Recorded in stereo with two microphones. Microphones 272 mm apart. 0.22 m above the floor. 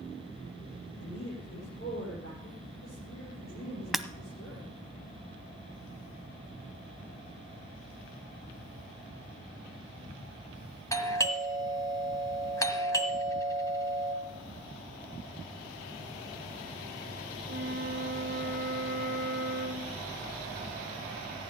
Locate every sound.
1.0 s a man speaking: 50° left (ahead or behind), 6 m
3.9 s breaking glass: centre (ahead or behind), 0.6 m
10.9 s a doorbell: 10° left (ahead or behind), 1.6 m
17.5 s a flute: 40° right (ahead or behind), 1.4 m